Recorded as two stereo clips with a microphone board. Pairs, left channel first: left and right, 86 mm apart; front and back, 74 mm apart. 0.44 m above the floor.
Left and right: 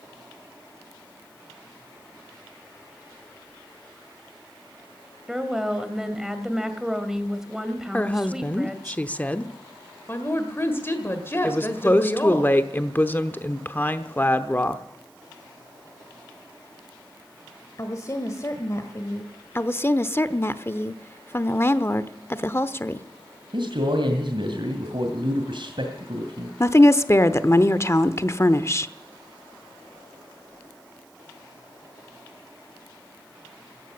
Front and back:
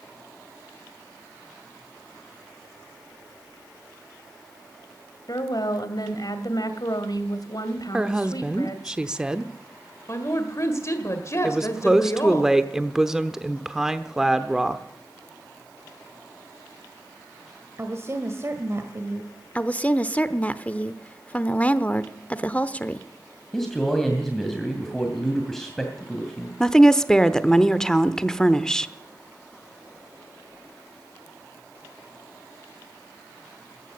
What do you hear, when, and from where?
5.3 s a woman speaking: 5° right, 2 m
7.9 s a woman speaking: 125° left, 0.8 m
10.1 s a woman speaking: 35° left, 1.9 m
11.4 s a woman speaking: 110° left, 0.9 m
17.8 s a woman speaking: 135° left, 1.5 m
19.6 s a woman speaking: 55° left, 0.8 m
23.5 s a man speaking: 85° right, 2.5 m
26.6 s a woman speaking: 75° left, 0.8 m